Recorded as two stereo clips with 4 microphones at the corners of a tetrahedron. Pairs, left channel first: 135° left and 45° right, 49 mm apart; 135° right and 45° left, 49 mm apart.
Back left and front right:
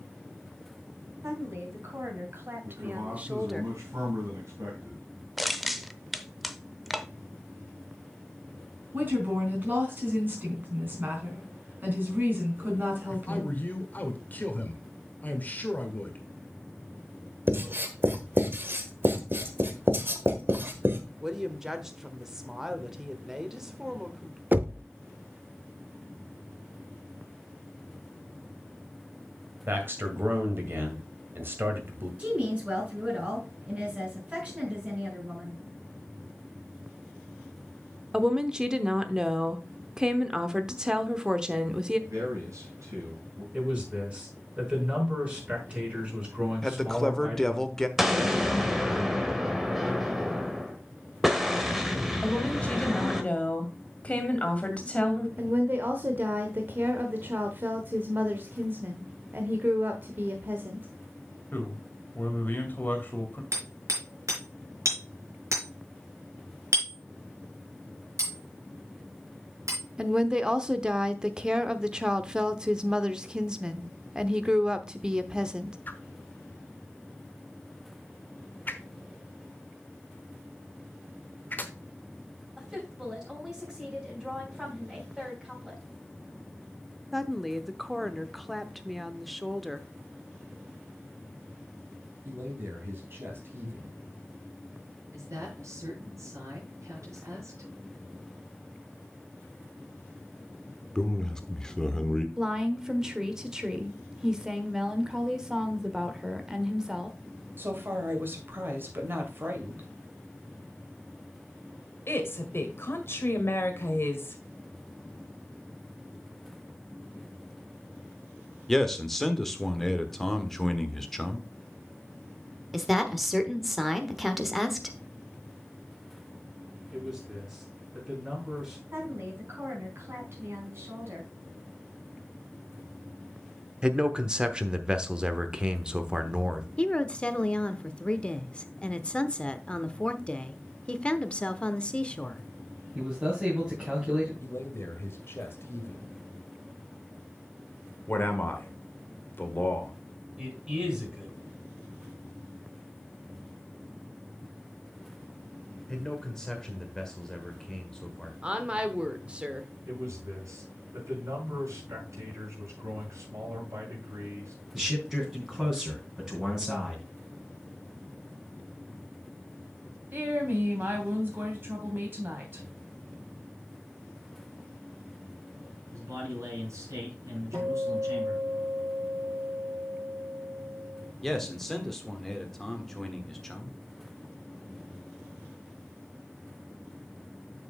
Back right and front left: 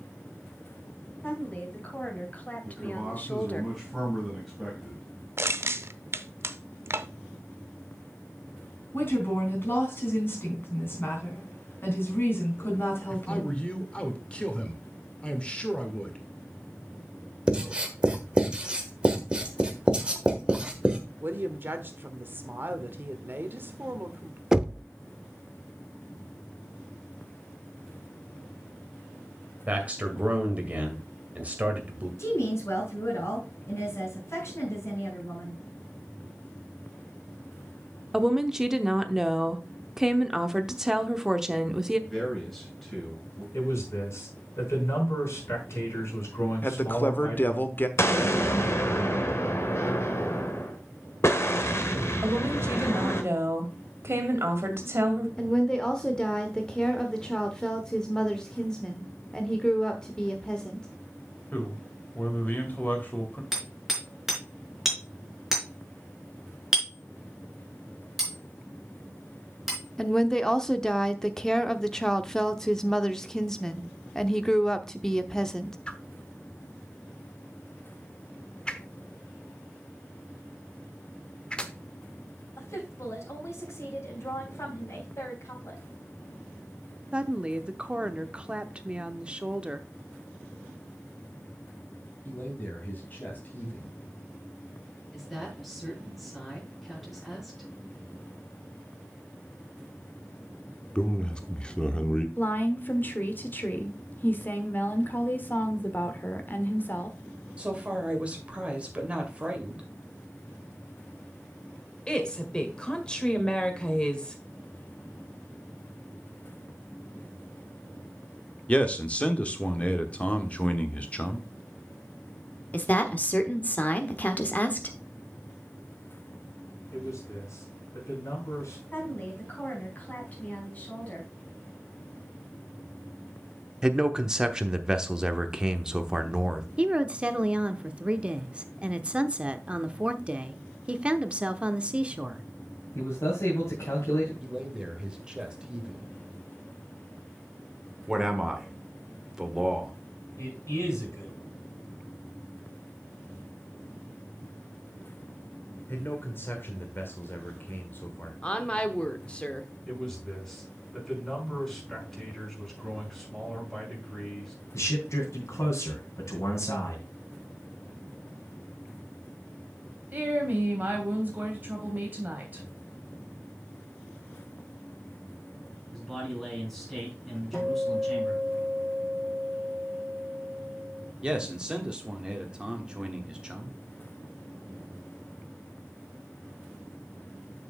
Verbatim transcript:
Suddenly, the coroner clapped me on the shoulder. The much firmer than expected. Winterbourne had lost his instinct in this matter, and his reason could not help him. If I were you, I would kill him. I am sure I would. William judged from the smile that he had made his form of him. Baxter groaned again and started to boot. She means well through it all and is as affectionate as any other woman. A woman she did not know came and offered to tell her fortune with the various too. It was this, that the number of spectators was growing. Had the clever devil get... A woman she did not know came and offered to tell her. And when they also died, the care of the child fell to his mother's kinsman, and he grew up to be a peasant. Who? Whether the intellectual... And when they also died, the care of the child fell to his mother's kinsman, and he grew up to be a peasant. A fifth bullet only succeeded in drawing from him a third couplet. Suddenly, the coroner clapped me on the shoulder. He lay there, his chest heaving. Is that a certain sign? Countess asked. Don't ask me so, Henry. Flying from tree to tree, he sang melancholy songs about her and himself. So far I was surprised, but not frightened. It's a big country, America is. Yes, and send us one, added Tom, joining his chum. Is that a certain sign? The Countess asked. It was this, that the numbers... Suddenly, the coroner clapped me on the shoulder. Had no conception that vessels ever came so far north. He rode steadily on for three days, and at sunset on the fourth day, he found himself on the seashore. He was thus able to calculate... He lay there, his chest heaving. What am I? The law. It is a good. Had no conception that vessels ever came so far. On my word, sir. It was this, that the number of spectators was growing smaller by degrees. The ship drifted closer, but to one side. Dear me, my wound's going to trouble me tonight. His body lay in state in the Jerusalem chamber. Yes, and send us one, added Tom, joining his chum.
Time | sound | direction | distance
1.2 | a woman speaking | 70° right | 3.5 m
2.6 | a man speaking | 45° right | 3 m
5.4 | crushing | 45° left | 0.6 m
8.9 | a woman speaking | 95° right | 3.5 m
13.1 | a man speaking | 170° left | 1.7 m
17.5 | writing | 20° right | 1.2 m
21.2 | a woman speaking | 30° left | 1.3 m
24.5 | knocking | 25° right | 0.5 m
29.7 | a man speaking | 10° right | 2 m
32.2 | a woman speaking | 105° right | 5 m
38.1 | a woman speaking | 15° right | 0.8 m
42.1 | a man speaking | 50° right | 5.5 m
43.5 | a man speaking | 105° right | 5 m
46.6 | a man speaking | 145° right | 0.9 m
48.0 | an explosion | 130° right | 1.3 m
52.2 | a woman speaking | 70° left | 1.8 m
55.4 | a woman speaking | 65° right | 1.0 m
61.5 | a man speaking | straight behind | 2.5 m
63.5 | hammering | 40° right | 4 m
70.0 | a woman speaking | 75° right | 0.8 m
75.9 | a whoosh | 165° left | 0.9 m
82.6 | a woman speaking | 120° right | 3.5 m
87.1 | a woman speaking | 40° left | 0.7 m
92.2 | a man speaking | 85° right | 3.5 m
95.1 | a woman speaking | 50° right | 5 m
101.0 | a man speaking | 170° right | 0.9 m
102.4 | a woman speaking | 115° right | 1.5 m
107.6 | a woman speaking | 15° right | 2.5 m
112.1 | a woman speaking | 160° left | 1.7 m
118.7 | a man speaking | 145° right | 1.1 m
122.7 | a woman speaking | 130° right | 1.1 m
126.9 | a man speaking | 120° right | 4.5 m
128.9 | a woman speaking | 75° right | 4 m
133.8 | a man speaking | 5° right | 0.9 m
136.8 | a woman speaking | 90° left | 0.8 m
142.9 | a man speaking | 115° right | 3 m
144.4 | a man speaking | 115° left | 1.9 m
148.1 | a man speaking | 120° left | 1.7 m
150.4 | a man speaking | 115° right | 5 m
155.9 | a man speaking | 150° right | 1.6 m
158.4 | a woman speaking | 90° right | 1.0 m
159.9 | a man speaking | 50° right | 5.5 m
164.7 | a man speaking | 120° right | 3 m
170.1 | a woman speaking | 5° right | 3 m
175.9 | a man speaking | 45° right | 5.5 m
177.5 | a guitar | 50° right | 5 m
181.2 | a man speaking | 60° left | 1.3 m